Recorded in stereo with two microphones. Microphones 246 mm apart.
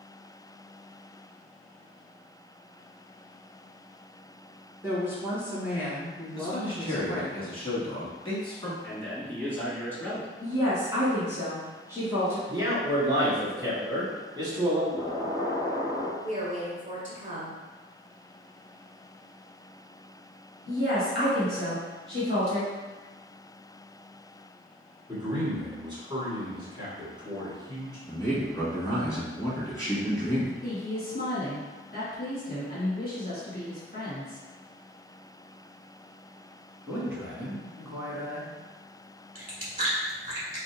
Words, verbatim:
There was once a man who the loved Scottish Terrier as a show dog dates from... And then he is our nearest relative. Yes, I think so. She faltered. The outward life of Kepler is to a... We are waiting for it to come. Yes, I think so. She faltered. The green man was hurrying his captive toward a huge... The maiden rubbed her eyes and wondered if she'd been dreaming. He, he is smiling. That pleased him, and he wishes us to be his friends. Good, Dragon. Inquired I.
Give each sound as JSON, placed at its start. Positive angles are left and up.
{"t": 4.8, "sound": "a woman speaking", "side_deg": -10, "distance_m": 1.9}
{"t": 6.3, "sound": "a man speaking", "side_deg": 20, "distance_m": 1.2}
{"t": 8.8, "sound": "a man speaking", "side_deg": 10, "distance_m": 1.7}
{"t": 10.4, "sound": "a woman speaking", "side_deg": -10, "distance_m": 1.2}
{"t": 12.5, "sound": "a man speaking", "side_deg": -15, "distance_m": 1.2}
{"t": 14.9, "sound": "an explosion", "side_deg": 5, "distance_m": 1.4}
{"t": 16.2, "sound": "a woman speaking", "side_deg": -30, "distance_m": 1.3}
{"t": 20.7, "sound": "a woman speaking", "side_deg": 40, "distance_m": 1.4}
{"t": 25.1, "sound": "a man speaking", "side_deg": -20, "distance_m": 1.5}
{"t": 28.1, "sound": "a man speaking", "side_deg": 15, "distance_m": 1.1}
{"t": 30.6, "sound": "a woman speaking", "side_deg": 40, "distance_m": 1.6}
{"t": 36.9, "sound": "a man speaking", "side_deg": -5, "distance_m": 1.4}
{"t": 39.4, "sound": "chewing", "side_deg": -35, "distance_m": 1.0}